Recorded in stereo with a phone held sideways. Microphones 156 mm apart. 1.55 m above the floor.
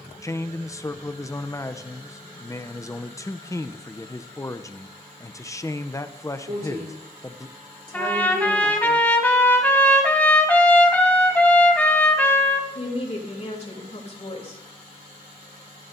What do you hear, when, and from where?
0.2 s a man speaking: 20° left (ahead or behind), 0.6 m
6.5 s a woman speaking: 60° right (ahead or behind), 3.5 m
7.9 s a trumpet: 10° left (ahead or behind), 1.8 m
12.8 s a woman speaking: 45° left (ahead or behind), 3 m